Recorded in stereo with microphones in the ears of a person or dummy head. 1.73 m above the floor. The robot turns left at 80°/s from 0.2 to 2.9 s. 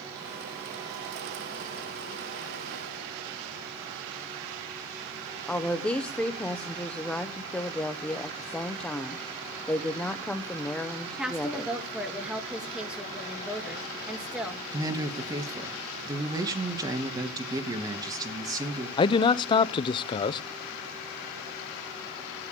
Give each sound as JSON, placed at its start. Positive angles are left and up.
{"t": 5.5, "sound": "a woman speaking", "side_deg": 5, "distance_m": 0.9}
{"t": 11.2, "sound": "a woman speaking", "side_deg": 0, "distance_m": 3.0}
{"t": 14.7, "sound": "a man speaking", "side_deg": -20, "distance_m": 2.5}
{"t": 19.0, "sound": "a man speaking", "side_deg": 30, "distance_m": 0.8}